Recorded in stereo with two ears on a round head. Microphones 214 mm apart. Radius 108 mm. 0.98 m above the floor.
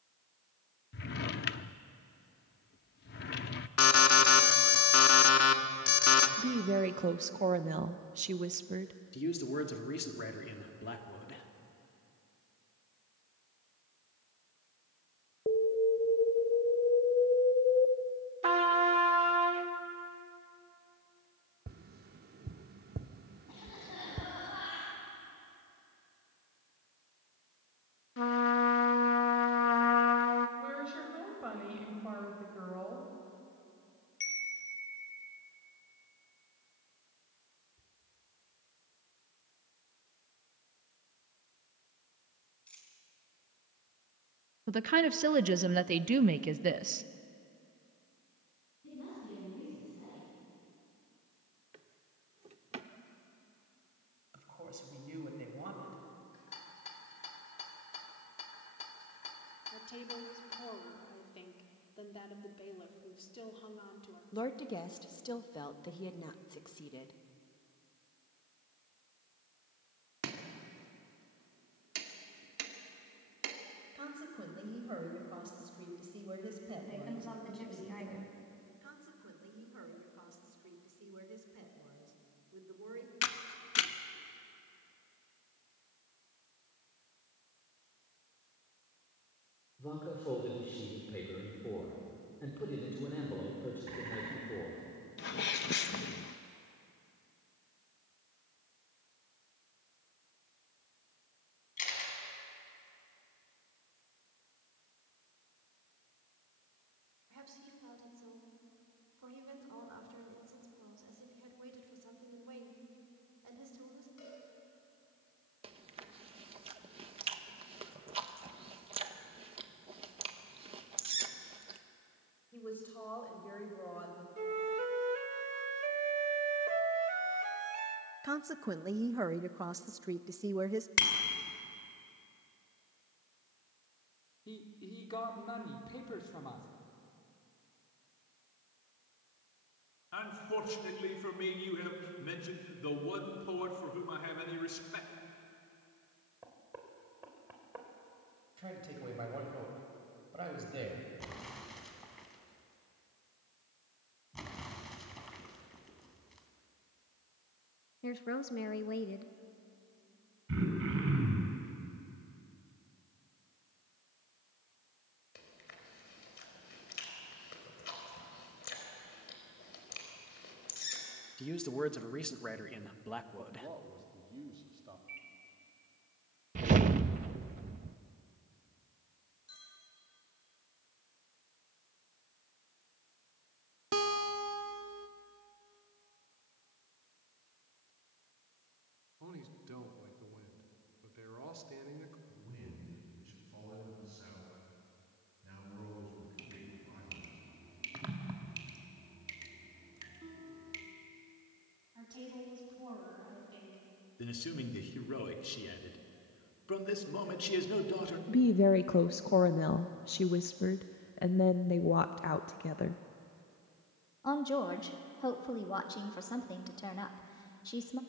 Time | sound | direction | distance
0.9 | a drawer | 45° left (ahead or behind) | 0.6 m
3.8 | an alarm | 70° left (ahead or behind) | 1.5 m
6.4 | a woman speaking | 30° right (ahead or behind) | 0.8 m
9.1 | a man speaking | 45° left (ahead or behind) | 2 m
15.5 | an alarm | 30° left (ahead or behind) | 1.5 m
18.4 | a trumpet | 25° right (ahead or behind) | 1.3 m
21.7 | tapping | 45° right (ahead or behind) | 0.8 m
23.5 | a cough | 85° left | 8 m
28.2 | a trumpet | 60° left (ahead or behind) | 1.7 m
30.6 | a woman speaking | 5° right (ahead or behind) | 4 m
34.2 | a chime | 55° left (ahead or behind) | 5 m
37.8 | whispering | 55° left (ahead or behind) | 3 m
42.7 | a dropped coin | 5° left (ahead or behind) | 5 m
44.7 | a woman speaking | 35° right (ahead or behind) | 0.5 m
48.8 | a woman speaking | 45° left (ahead or behind) | 9 m
51.7 | a drawer | 30° right (ahead or behind) | 1.0 m
54.3 | a woman speaking | 35° right (ahead or behind) | 4.5 m
56.3 | a rattle | 30° left (ahead or behind) | 2.5 m
59.7 | a woman speaking | 25° left (ahead or behind) | 2.5 m
64.3 | a woman speaking | 20° left (ahead or behind) | 1.4 m
70.2 | chopping | 75° right (ahead or behind) | 2.5 m
74.0 | a woman speaking | 20° right (ahead or behind) | 4 m
76.8 | a woman speaking | centre (ahead or behind) | 7 m
78.8 | a woman speaking | 75° right (ahead or behind) | 4 m
83.2 | a camera shutter | 70° left (ahead or behind) | 1.3 m
89.8 | a man speaking | 10° left (ahead or behind) | 4 m
93.9 | a bird | 85° right | 6 m
95.2 | a sneeze | 45° left (ahead or behind) | 0.7 m
101.8 | a camera shutter | 35° left (ahead or behind) | 4.5 m
107.3 | a woman speaking | 80° right | 4.5 m
114.2 | a cowbell | 85° left | 9.5 m
115.6 | chewing | 25° right (ahead or behind) | 1.1 m
122.5 | a woman speaking | 10° left (ahead or behind) | 5 m
124.4 | a flute | 30° right (ahead or behind) | 1.1 m
128.2 | a woman speaking | 15° right (ahead or behind) | 0.6 m
131.0 | a bicycle bell | 50° left (ahead or behind) | 2.5 m
134.5 | a man speaking | 20° left (ahead or behind) | 2 m
140.1 | a man speaking | 75° left (ahead or behind) | 2.5 m
146.4 | knocking | 10° right (ahead or behind) | 3.5 m
148.6 | a man speaking | 25° right (ahead or behind) | 4.5 m
151.2 | an explosion | centre (ahead or behind) | 2.5 m
158.0 | a woman speaking | 40° left (ahead or behind) | 1.0 m
160.5 | throat clearing | 55° right (ahead or behind) | 5.5 m
165.3 | chewing | 45° left (ahead or behind) | 3.5 m
171.4 | a man speaking | 5° left (ahead or behind) | 1.3 m
173.4 | a man speaking | 20° right (ahead or behind) | 2.5 m
175.1 | a microwave | 50° right (ahead or behind) | 2.5 m
176.6 | a whoosh | 35° right (ahead or behind) | 0.6 m
179.5 | a clink | 20° left (ahead or behind) | 5.5 m
183.9 | a guitar | 60° right (ahead or behind) | 1.3 m
189.2 | a man speaking | 80° right | 2.5 m
192.3 | a man speaking | 70° right (ahead or behind) | 8 m
196.4 | dripping | 20° right (ahead or behind) | 1.7 m
200.2 | a guitar | 25° right (ahead or behind) | 5.5 m
201.9 | a woman speaking | 20° right (ahead or behind) | 8.5 m
204.2 | a man speaking | 70° left (ahead or behind) | 2.5 m
208.3 | a woman speaking | 45° left (ahead or behind) | 0.6 m
214.2 | a woman speaking | 15° left (ahead or behind) | 1.6 m